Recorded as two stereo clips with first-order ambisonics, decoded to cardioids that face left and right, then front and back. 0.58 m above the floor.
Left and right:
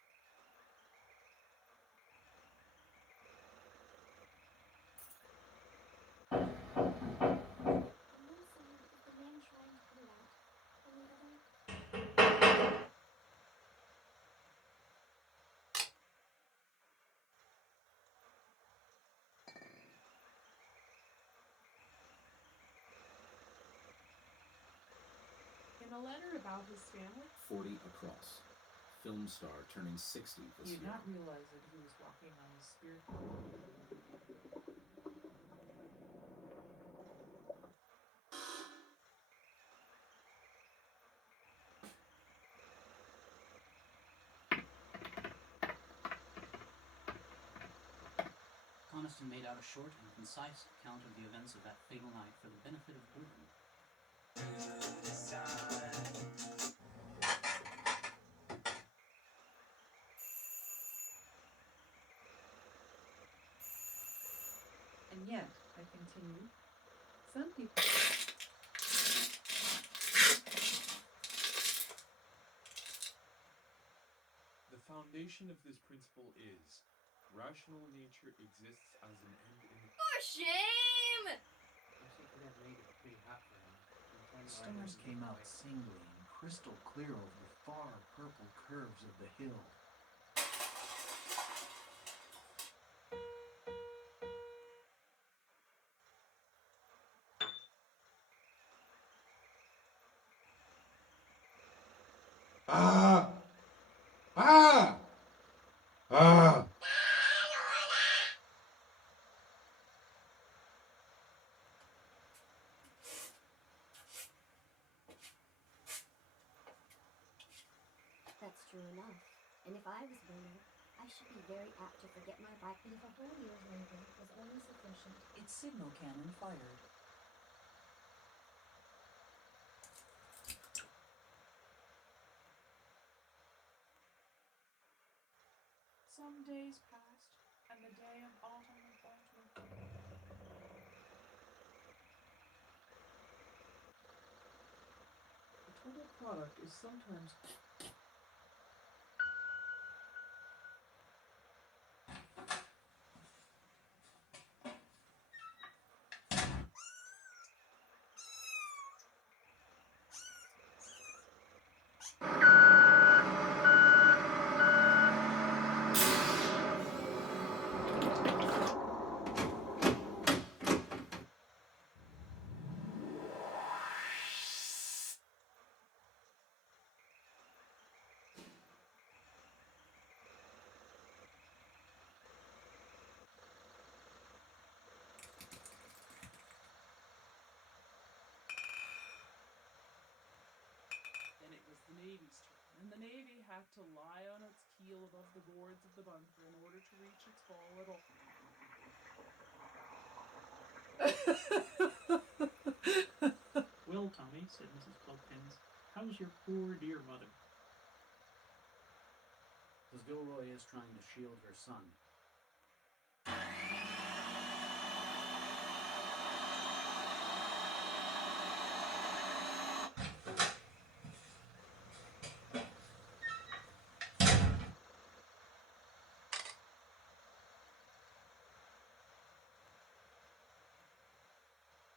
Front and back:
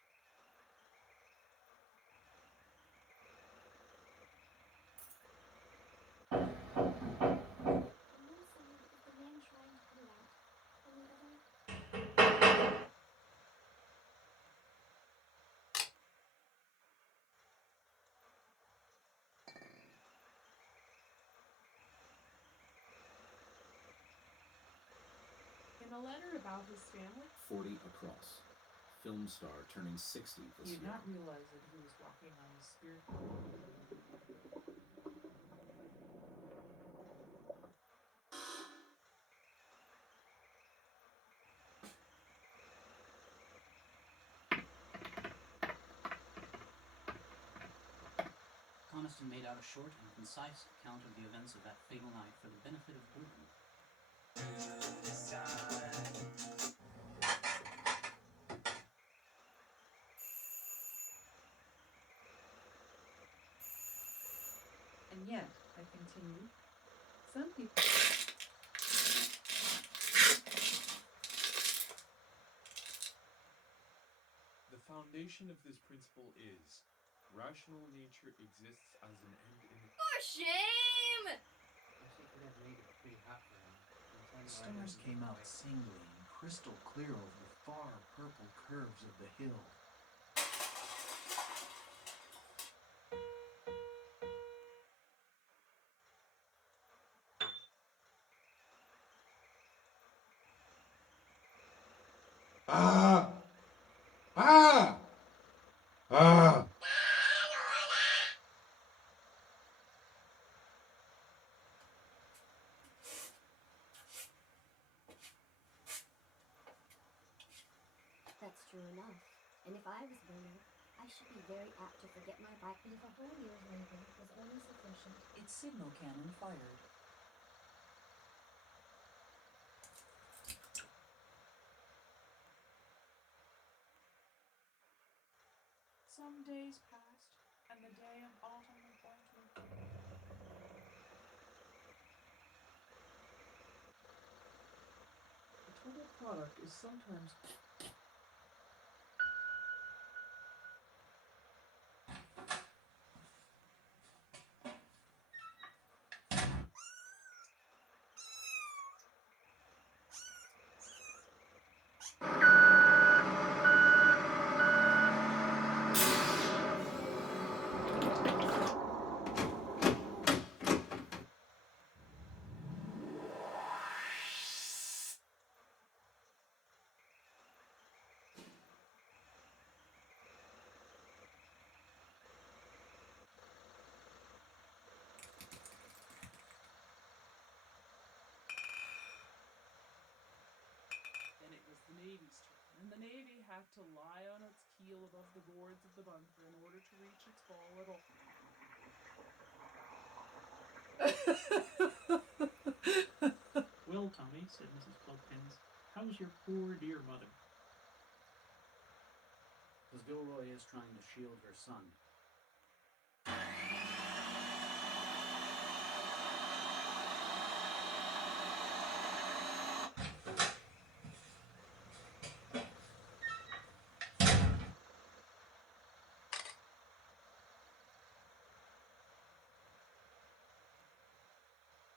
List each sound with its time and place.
5.0 s a dropped coin: straight behind, 1.8 m
6.3 s hammering: 165° left, 1.5 m
8.1 s a woman speaking: 155° right, 1.4 m
11.7 s hammering: 170° left, 1.4 m
15.7 s a camera shutter: 30° right, 0.8 m
19.5 s a clink: 160° left, 0.9 m
25.8 s a woman speaking: 75° left, 0.7 m
27.4 s a man speaking: 75° left, 0.6 m
30.6 s a woman speaking: 85° right, 1.1 m
33.1 s a splash: 165° left, 1.1 m
38.3 s a buzzer: 120° right, 0.6 m
41.8 s a snare drum: 120° right, 0.6 m
44.5 s typing on a keyboard: 110° left, 0.8 m
48.9 s a man speaking: 135° right, 1.3 m
54.4 s a guitar: 175° left, 1.5 m
56.8 s dishes clattering: 165° left, 1.4 m
60.2 s a doorbell: 170° right, 2.0 m
65.1 s a woman speaking: 45° right, 0.9 m
67.8 s crushing: 175° right, 0.7 m
74.7 s a man speaking: 15° left, 0.7 m
80.0 s a shout: 140° right, 1.0 m
82.0 s a man speaking: 145° left, 1.0 m
84.4 s a man speaking: 125° right, 1.4 m
90.4 s crushing: 40° right, 1.3 m
93.1 s a piano: 170° right, 1.0 m
97.4 s a piano: 160° left, 1.0 m
102.7 s a scream: 40° left, 0.6 m
106.8 s a shout: 110° right, 1.4 m
111.8 s a squeak: 160° right, 1.8 m
118.4 s a woman speaking: 160° right, 0.8 m
122.8 s a woman speaking: 155° right, 1.4 m
125.3 s a woman speaking: 145° right, 2 m
129.8 s a crack: 155° left, 0.9 m
136.1 s a woman speaking: 25° right, 0.9 m
139.6 s a squeak: 175° right, 1.7 m
145.7 s a woman speaking: 165° left, 1.3 m
147.4 s writing: straight behind, 1.2 m
149.2 s a piano: 155° left, 0.7 m
152.1 s a dog barking: 140° left, 0.8 m
156.8 s a cat meowing: 155° left, 0.7 m
162.2 s an alarm: 120° right, 0.7 m
167.7 s an explosion: 175° left, 2 m
169.3 s a rattle: 5° left, 0.5 m
171.9 s a whoosh: 105° left, 1.0 m
178.3 s an explosion: 135° right, 1.4 m
185.2 s crushing: 170° right, 1.0 m
188.5 s a clink: 60° left, 0.7 m
191.4 s a woman speaking: 155° right, 0.8 m
198.1 s boiling: 160° right, 1.6 m
201.0 s a giggle: 150° right, 0.5 m
203.9 s a man speaking: 165° right, 1.3 m
209.9 s a man speaking: 140° right, 1.7 m
213.2 s a blender: 170° left, 2.0 m
220.0 s a dog barking: 145° right, 1.8 m
226.3 s a camera shutter: 40° right, 0.6 m